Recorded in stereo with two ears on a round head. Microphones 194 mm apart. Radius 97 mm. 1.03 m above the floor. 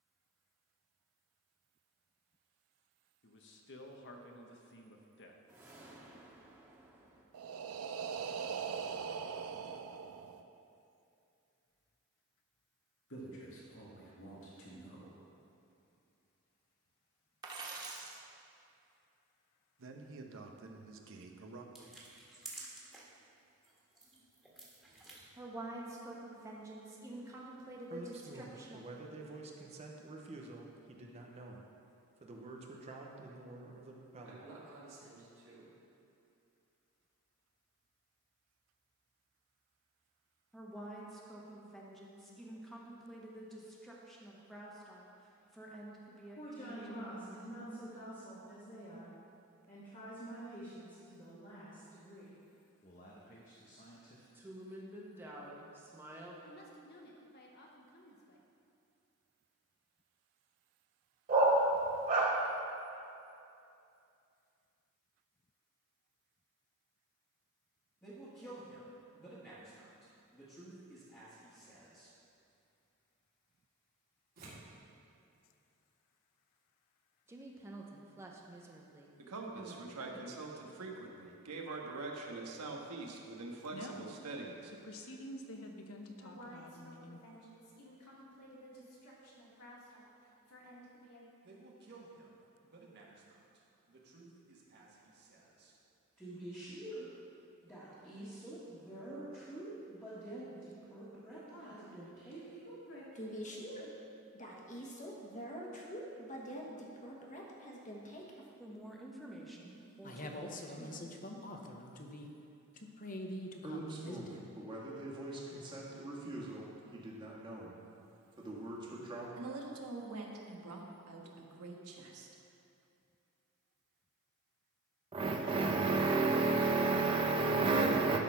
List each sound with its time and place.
3.2 s a man speaking: 55° left (ahead or behind), 1.0 m
5.5 s a whoosh: 10° right (ahead or behind), 1.0 m
7.3 s breathing: 75° right (ahead or behind), 0.6 m
13.1 s a man speaking: 65° left (ahead or behind), 2 m
17.4 s a dropped coin: 20° right (ahead or behind), 1.0 m
19.8 s a man speaking: 65° right (ahead or behind), 0.9 m
21.8 s crushing: 5° right (ahead or behind), 1.7 m
25.4 s a woman speaking: 15° right (ahead or behind), 1.3 m
27.9 s a man speaking: 30° right (ahead or behind), 0.9 m
34.2 s a man speaking: 65° right (ahead or behind), 2.5 m
40.5 s a woman speaking: centre (ahead or behind), 1.2 m
46.4 s a woman speaking: 40° left (ahead or behind), 1.9 m
52.8 s a man speaking: 35° left (ahead or behind), 0.9 m
54.4 s a woman speaking: 10° right (ahead or behind), 1.3 m
56.4 s a woman speaking: 50° left (ahead or behind), 0.8 m
61.3 s a dog barking: 40° right (ahead or behind), 1.6 m
68.0 s a man speaking: 15° left (ahead or behind), 1.7 m
74.4 s tearing paper: 45° right (ahead or behind), 2.5 m
77.3 s a woman speaking: 10° right (ahead or behind), 0.9 m
79.2 s a man speaking: 80° right, 1.2 m
83.7 s a woman speaking: 70° left (ahead or behind), 0.8 m
86.2 s a woman speaking: 80° left, 2.5 m
91.4 s a man speaking: 50° right (ahead or behind), 1.6 m
96.2 s a woman speaking: 10° left (ahead or behind), 1.6 m
101.5 s a woman speaking: 55° left (ahead or behind), 1.5 m
103.2 s a woman speaking: 35° left (ahead or behind), 1.4 m
108.6 s a woman speaking: centre (ahead or behind), 0.8 m
110.0 s a man speaking: 40° left (ahead or behind), 0.8 m
113.6 s a man speaking: 20° right (ahead or behind), 1.7 m
119.4 s a woman speaking: 80° right, 1.3 m
125.1 s a drill: 25° right (ahead or behind), 0.6 m